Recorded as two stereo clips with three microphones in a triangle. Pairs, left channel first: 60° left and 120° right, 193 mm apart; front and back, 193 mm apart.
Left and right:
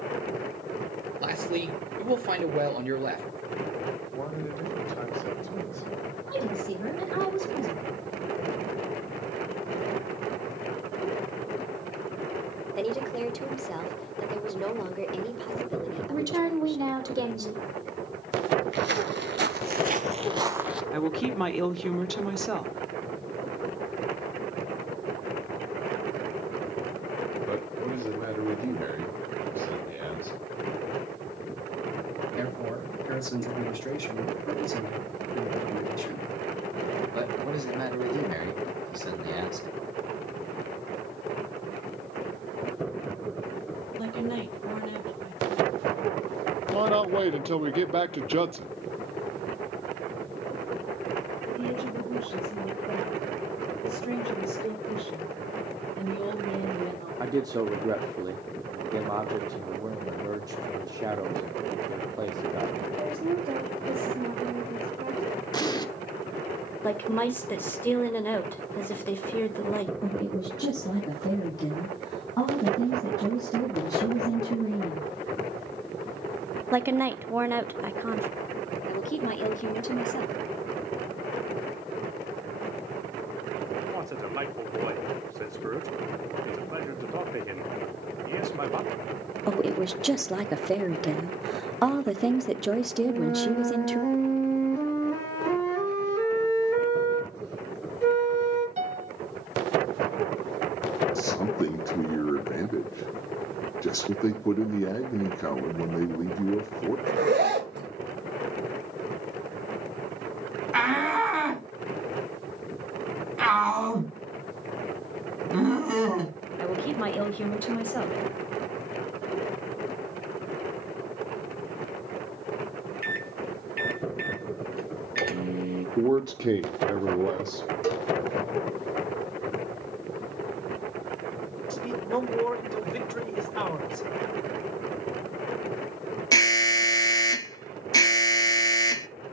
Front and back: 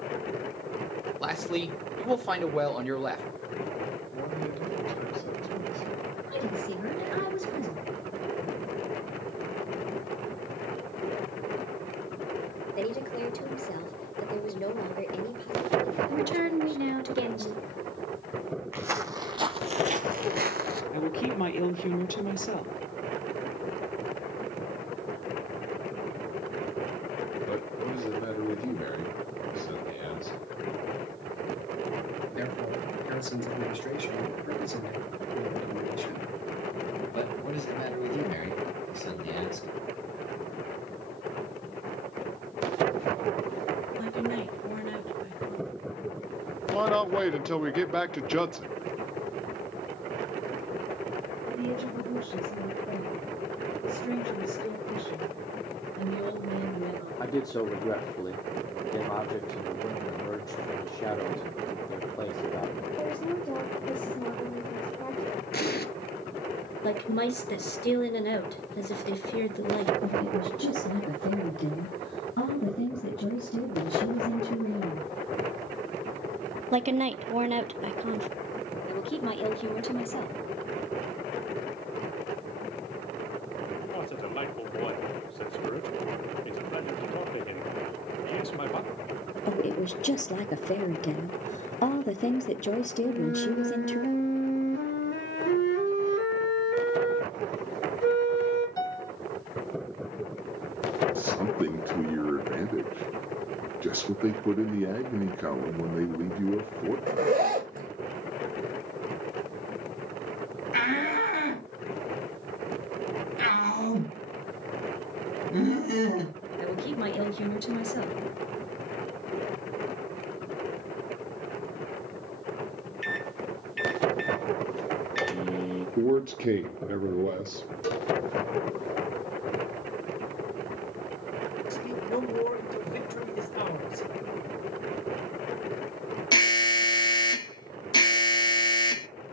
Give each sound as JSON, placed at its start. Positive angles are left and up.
{"t": 1.2, "sound": "a man speaking", "azimuth_deg": -90, "distance_m": 2.0}
{"t": 4.1, "sound": "a man speaking", "azimuth_deg": -15, "distance_m": 4.0}
{"t": 6.3, "sound": "a woman speaking", "azimuth_deg": -10, "distance_m": 6.0}
{"t": 12.8, "sound": "a woman speaking", "azimuth_deg": -30, "distance_m": 2.0}
{"t": 16.1, "sound": "a woman speaking", "azimuth_deg": 170, "distance_m": 2.0}
{"t": 18.7, "sound": "footsteps", "azimuth_deg": -105, "distance_m": 1.4}
{"t": 20.9, "sound": "a woman speaking", "azimuth_deg": -30, "distance_m": 1.6}
{"t": 27.5, "sound": "a man speaking", "azimuth_deg": -40, "distance_m": 2.5}
{"t": 32.4, "sound": "a man speaking", "azimuth_deg": -10, "distance_m": 8.0}
{"t": 37.1, "sound": "a man speaking", "azimuth_deg": -50, "distance_m": 3.5}
{"t": 44.0, "sound": "a woman speaking", "azimuth_deg": -5, "distance_m": 6.0}
{"t": 46.7, "sound": "a man speaking", "azimuth_deg": -95, "distance_m": 0.7}
{"t": 51.5, "sound": "a woman speaking", "azimuth_deg": 0, "distance_m": 5.5}
{"t": 57.2, "sound": "a man speaking", "azimuth_deg": -60, "distance_m": 1.0}
{"t": 63.0, "sound": "a woman speaking", "azimuth_deg": -65, "distance_m": 2.0}
{"t": 65.5, "sound": "an explosion", "azimuth_deg": -5, "distance_m": 1.0}
{"t": 66.8, "sound": "a woman speaking", "azimuth_deg": -20, "distance_m": 2.5}
{"t": 70.0, "sound": "a woman speaking", "azimuth_deg": -10, "distance_m": 5.0}
{"t": 76.7, "sound": "a woman speaking", "azimuth_deg": 170, "distance_m": 0.7}
{"t": 78.9, "sound": "a woman speaking", "azimuth_deg": 45, "distance_m": 1.4}
{"t": 83.9, "sound": "a man speaking", "azimuth_deg": -50, "distance_m": 1.9}
{"t": 89.5, "sound": "a woman speaking", "azimuth_deg": -30, "distance_m": 0.9}
{"t": 93.0, "sound": "a flute", "azimuth_deg": -15, "distance_m": 7.5}
{"t": 98.8, "sound": "a piano", "azimuth_deg": -70, "distance_m": 3.0}
{"t": 101.2, "sound": "a man speaking", "azimuth_deg": 115, "distance_m": 1.3}
{"t": 107.1, "sound": "a zipper", "azimuth_deg": -140, "distance_m": 1.9}
{"t": 110.7, "sound": "a shout", "azimuth_deg": -35, "distance_m": 6.0}
{"t": 116.6, "sound": "a woman speaking", "azimuth_deg": -20, "distance_m": 2.5}
{"t": 123.0, "sound": "a microwave", "azimuth_deg": -90, "distance_m": 0.8}
{"t": 126.0, "sound": "a man speaking", "azimuth_deg": 180, "distance_m": 0.9}
{"t": 127.8, "sound": "a cowbell", "azimuth_deg": -15, "distance_m": 7.0}
{"t": 131.7, "sound": "a man speaking", "azimuth_deg": -25, "distance_m": 2.5}
{"t": 136.3, "sound": "an alarm", "azimuth_deg": 20, "distance_m": 0.9}